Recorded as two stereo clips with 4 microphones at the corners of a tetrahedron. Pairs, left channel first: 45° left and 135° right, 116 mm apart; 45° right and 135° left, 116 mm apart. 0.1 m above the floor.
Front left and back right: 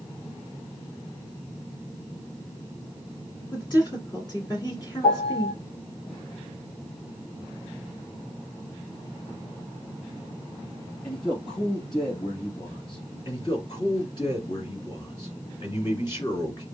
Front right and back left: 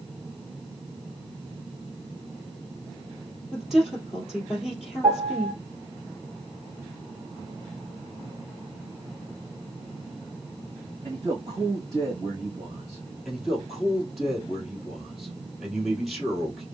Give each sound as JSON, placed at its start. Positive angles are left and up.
{"t": 3.5, "sound": "a woman speaking", "azimuth_deg": 50, "distance_m": 2.0}
{"t": 5.0, "sound": "a piano", "azimuth_deg": 70, "distance_m": 1.9}
{"t": 11.0, "sound": "a man speaking", "azimuth_deg": 85, "distance_m": 2.0}
{"t": 13.2, "sound": "a man speaking", "azimuth_deg": 50, "distance_m": 1.7}